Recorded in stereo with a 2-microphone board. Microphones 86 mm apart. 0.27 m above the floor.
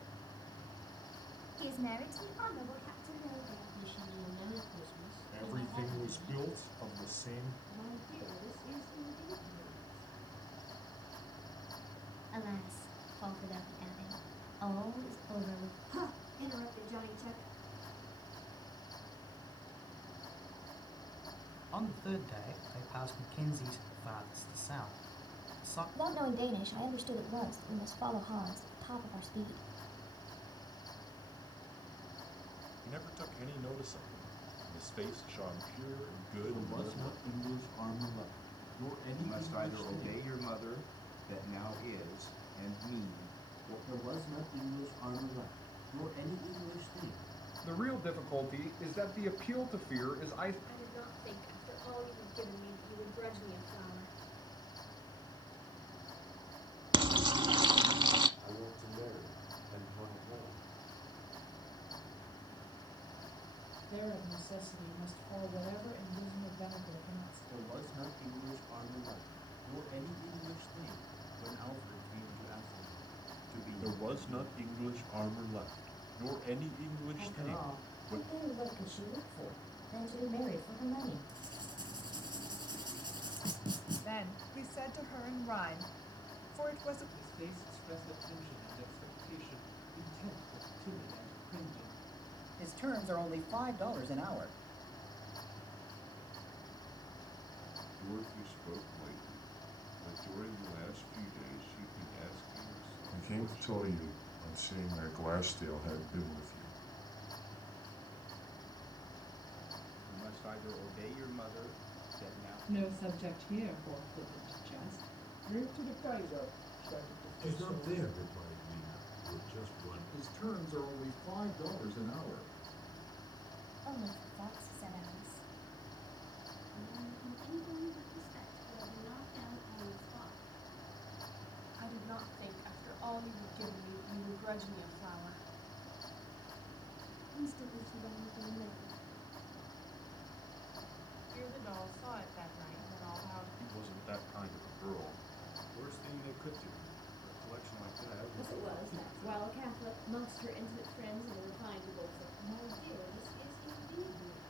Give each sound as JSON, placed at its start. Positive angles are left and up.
{"t": 1.6, "sound": "a woman speaking", "side_deg": 35, "distance_m": 1.4}
{"t": 3.8, "sound": "a woman speaking", "side_deg": -55, "distance_m": 1.9}
{"t": 5.3, "sound": "a man speaking", "side_deg": 25, "distance_m": 1.6}
{"t": 7.7, "sound": "a woman speaking", "side_deg": -10, "distance_m": 3.0}
{"t": 12.3, "sound": "a woman speaking", "side_deg": 0, "distance_m": 2.0}
{"t": 15.9, "sound": "a woman speaking", "side_deg": -35, "distance_m": 2.5}
{"t": 21.7, "sound": "a man speaking", "side_deg": 20, "distance_m": 1.5}
{"t": 25.9, "sound": "a woman speaking", "side_deg": -45, "distance_m": 1.3}
{"t": 32.9, "sound": "a man speaking", "side_deg": -10, "distance_m": 1.1}
{"t": 36.5, "sound": "a man speaking", "side_deg": 50, "distance_m": 1.9}
{"t": 39.2, "sound": "a man speaking", "side_deg": 45, "distance_m": 2.0}
{"t": 43.9, "sound": "a man speaking", "side_deg": -30, "distance_m": 1.9}
{"t": 47.6, "sound": "a man speaking", "side_deg": 20, "distance_m": 1.2}
{"t": 50.7, "sound": "a woman speaking", "side_deg": 50, "distance_m": 4.0}
{"t": 56.9, "sound": "frying", "side_deg": -65, "distance_m": 0.5}
{"t": 58.4, "sound": "a man speaking", "side_deg": -40, "distance_m": 5.5}
{"t": 63.9, "sound": "a woman speaking", "side_deg": 65, "distance_m": 5.0}
{"t": 67.5, "sound": "a man speaking", "side_deg": -30, "distance_m": 1.5}
{"t": 73.8, "sound": "a man speaking", "side_deg": -10, "distance_m": 1.5}
{"t": 77.2, "sound": "a woman speaking", "side_deg": 25, "distance_m": 2.5}
{"t": 81.3, "sound": "writing", "side_deg": -55, "distance_m": 4.0}
{"t": 84.0, "sound": "a woman speaking", "side_deg": 30, "distance_m": 1.3}
{"t": 87.2, "sound": "a man speaking", "side_deg": 0, "distance_m": 3.5}
{"t": 92.6, "sound": "a man speaking", "side_deg": -25, "distance_m": 1.3}
{"t": 98.0, "sound": "a man speaking", "side_deg": 0, "distance_m": 1.8}
{"t": 103.1, "sound": "a man speaking", "side_deg": 35, "distance_m": 1.9}
{"t": 110.1, "sound": "a man speaking", "side_deg": -10, "distance_m": 1.3}
{"t": 112.7, "sound": "a woman speaking", "side_deg": 0, "distance_m": 5.0}
{"t": 115.5, "sound": "a woman speaking", "side_deg": 75, "distance_m": 6.0}
{"t": 117.4, "sound": "a man speaking", "side_deg": 35, "distance_m": 2.0}
{"t": 120.1, "sound": "a man speaking", "side_deg": 45, "distance_m": 2.5}
{"t": 123.8, "sound": "a woman speaking", "side_deg": -10, "distance_m": 1.4}
{"t": 126.7, "sound": "a woman speaking", "side_deg": 5, "distance_m": 4.0}
{"t": 131.8, "sound": "a woman speaking", "side_deg": -40, "distance_m": 2.0}
{"t": 137.3, "sound": "a woman speaking", "side_deg": 30, "distance_m": 1.2}
{"t": 141.3, "sound": "a woman speaking", "side_deg": 15, "distance_m": 1.7}
{"t": 143.6, "sound": "a man speaking", "side_deg": 15, "distance_m": 1.5}
{"t": 145.8, "sound": "a man speaking", "side_deg": 30, "distance_m": 2.5}
{"t": 148.4, "sound": "a woman speaking", "side_deg": -20, "distance_m": 6.0}
{"t": 152.4, "sound": "a woman speaking", "side_deg": -50, "distance_m": 5.0}